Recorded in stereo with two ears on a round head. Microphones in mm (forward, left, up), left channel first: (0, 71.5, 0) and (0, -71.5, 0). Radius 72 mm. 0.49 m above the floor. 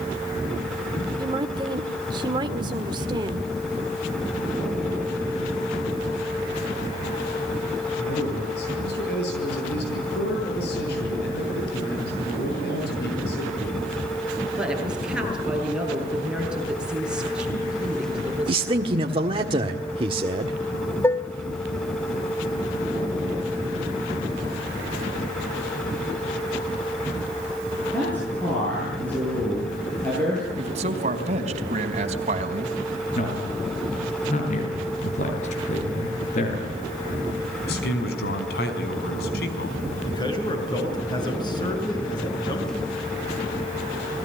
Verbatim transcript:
You might think she might misunderstand. But it was capped by the other with a narrative that seems such a pity. He's thinking of the letter, he said. So far-fetched, Graham asked quietly. No, not here, replied Mister Cleveland. There. His skin was drawn tightly over his cheek. Because your adult has absurdly as a junkie.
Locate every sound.
1.2 s a woman speaking: 30° right (ahead or behind), 1.5 m
8.0 s a man speaking: 70° left (ahead or behind), 10 m
14.6 s a woman speaking: 5° right (ahead or behind), 10 m
18.5 s a man speaking: 35° right (ahead or behind), 1.5 m
21.0 s dishes clattering: 15° left (ahead or behind), 1.0 m
27.9 s a man speaking: 10° left (ahead or behind), 10 m
30.6 s a man speaking: 45° right (ahead or behind), 3.5 m
33.1 s a man speaking: 45° left (ahead or behind), 7 m
37.6 s a man speaking: 70° left (ahead or behind), 5 m
40.0 s a man speaking: 30° left (ahead or behind), 6.5 m